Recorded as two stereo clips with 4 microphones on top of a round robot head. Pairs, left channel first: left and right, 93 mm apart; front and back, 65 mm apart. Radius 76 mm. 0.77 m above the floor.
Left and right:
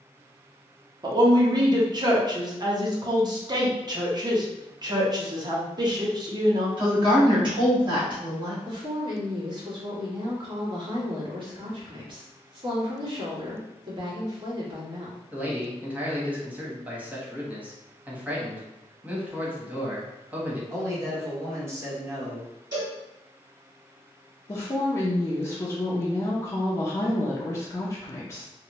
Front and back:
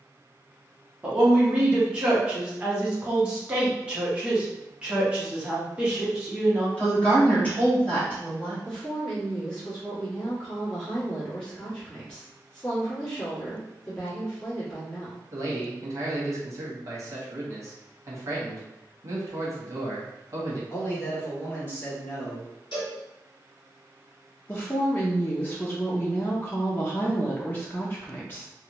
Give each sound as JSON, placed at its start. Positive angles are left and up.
{"t": 1.0, "sound": "a woman speaking", "azimuth_deg": -110, "distance_m": 0.9}
{"t": 6.8, "sound": "a woman speaking", "azimuth_deg": -65, "distance_m": 1.7}
{"t": 8.7, "sound": "a woman speaking", "azimuth_deg": -75, "distance_m": 1.4}
{"t": 15.3, "sound": "a man speaking", "azimuth_deg": -160, "distance_m": 1.2}
{"t": 20.7, "sound": "a man speaking", "azimuth_deg": -45, "distance_m": 1.3}
{"t": 22.7, "sound": "a cowbell", "azimuth_deg": -25, "distance_m": 1.4}
{"t": 24.5, "sound": "a woman speaking", "azimuth_deg": 45, "distance_m": 0.6}